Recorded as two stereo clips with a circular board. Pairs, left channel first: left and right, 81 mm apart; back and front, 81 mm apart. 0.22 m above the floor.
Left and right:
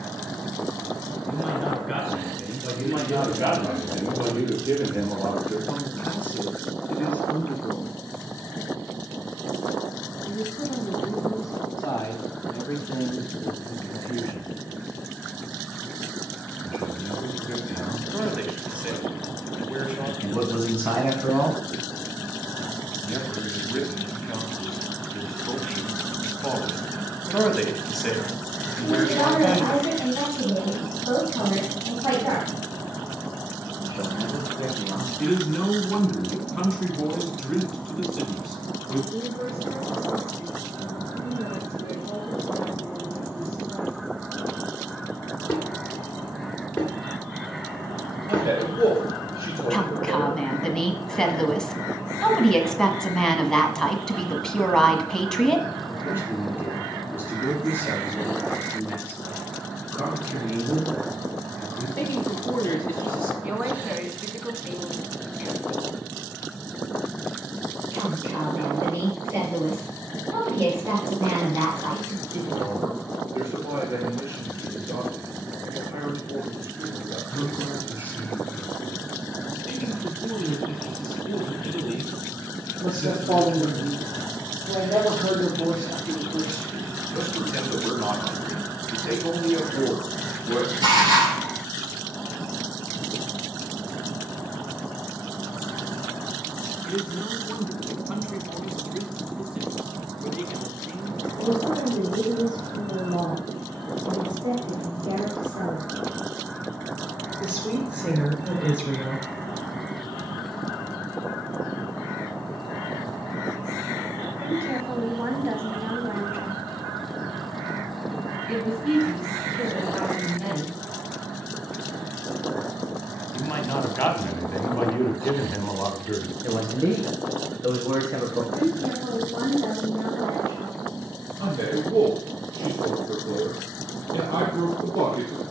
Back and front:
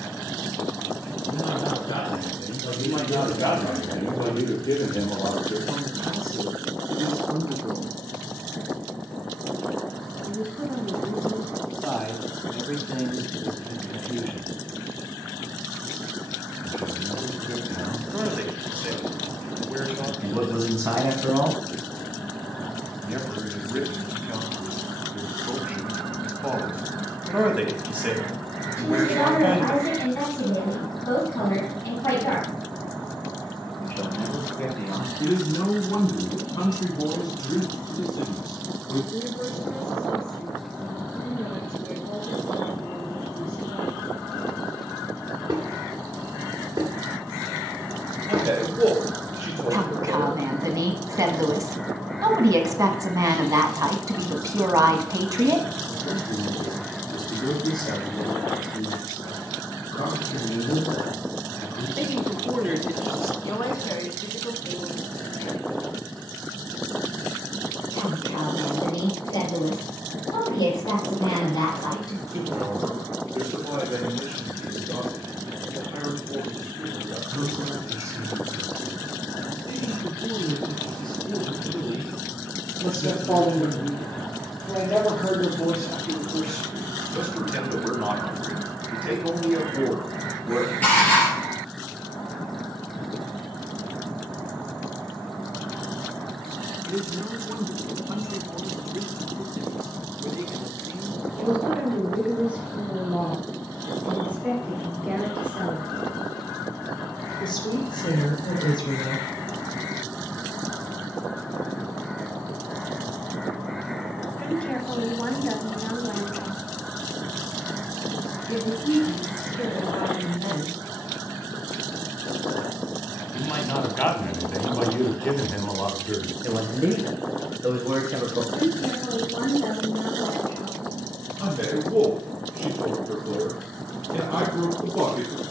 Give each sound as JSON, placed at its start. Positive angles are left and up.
{"t": 1.3, "sound": "a man speaking", "azimuth_deg": -165, "distance_m": 3.5}
{"t": 2.8, "sound": "a man speaking", "azimuth_deg": -140, "distance_m": 3.5}
{"t": 5.7, "sound": "a man speaking", "azimuth_deg": 30, "distance_m": 1.7}
{"t": 10.2, "sound": "a woman speaking", "azimuth_deg": 65, "distance_m": 1.5}
{"t": 11.8, "sound": "a man speaking", "azimuth_deg": 95, "distance_m": 1.2}
{"t": 16.6, "sound": "a man speaking", "azimuth_deg": -5, "distance_m": 2.5}
{"t": 18.1, "sound": "a man speaking", "azimuth_deg": -40, "distance_m": 1.3}
{"t": 20.2, "sound": "a man speaking", "azimuth_deg": -40, "distance_m": 2.0}
{"t": 23.0, "sound": "a man speaking", "azimuth_deg": 10, "distance_m": 1.1}
{"t": 27.3, "sound": "a man speaking", "azimuth_deg": 0, "distance_m": 1.5}
{"t": 28.8, "sound": "a woman speaking", "azimuth_deg": -125, "distance_m": 5.5}
{"t": 33.8, "sound": "a man speaking", "azimuth_deg": -115, "distance_m": 3.5}
{"t": 35.2, "sound": "a man speaking", "azimuth_deg": -175, "distance_m": 2.5}
{"t": 39.1, "sound": "a woman speaking", "azimuth_deg": -140, "distance_m": 3.5}
{"t": 45.5, "sound": "dishes clattering", "azimuth_deg": 20, "distance_m": 2.5}
{"t": 48.3, "sound": "a man speaking", "azimuth_deg": -55, "distance_m": 4.0}
{"t": 49.7, "sound": "a woman speaking", "azimuth_deg": 10, "distance_m": 1.3}
{"t": 55.9, "sound": "a man speaking", "azimuth_deg": -155, "distance_m": 3.5}
{"t": 62.0, "sound": "a man speaking", "azimuth_deg": 40, "distance_m": 1.3}
{"t": 63.4, "sound": "a woman speaking", "azimuth_deg": -155, "distance_m": 1.7}
{"t": 67.9, "sound": "a woman speaking", "azimuth_deg": -145, "distance_m": 4.5}
{"t": 72.3, "sound": "a man speaking", "azimuth_deg": -45, "distance_m": 4.0}
{"t": 77.3, "sound": "a man speaking", "azimuth_deg": 30, "distance_m": 1.8}
{"t": 79.7, "sound": "a man speaking", "azimuth_deg": -175, "distance_m": 4.5}
{"t": 82.8, "sound": "a man speaking", "azimuth_deg": -105, "distance_m": 4.0}
{"t": 87.1, "sound": "a man speaking", "azimuth_deg": -60, "distance_m": 1.9}
{"t": 90.8, "sound": "dishes clattering", "azimuth_deg": -110, "distance_m": 3.0}
{"t": 96.8, "sound": "a man speaking", "azimuth_deg": -20, "distance_m": 1.5}
{"t": 101.4, "sound": "a woman speaking", "azimuth_deg": -75, "distance_m": 3.0}
{"t": 107.4, "sound": "a woman speaking", "azimuth_deg": -170, "distance_m": 3.5}
{"t": 114.4, "sound": "a woman speaking", "azimuth_deg": -115, "distance_m": 1.6}
{"t": 118.5, "sound": "a woman speaking", "azimuth_deg": -170, "distance_m": 4.5}
{"t": 123.3, "sound": "a man speaking", "azimuth_deg": 130, "distance_m": 1.2}
{"t": 126.4, "sound": "a man speaking", "azimuth_deg": -50, "distance_m": 2.5}
{"t": 128.5, "sound": "a woman speaking", "azimuth_deg": -130, "distance_m": 5.0}
{"t": 131.4, "sound": "a man speaking", "azimuth_deg": -60, "distance_m": 3.0}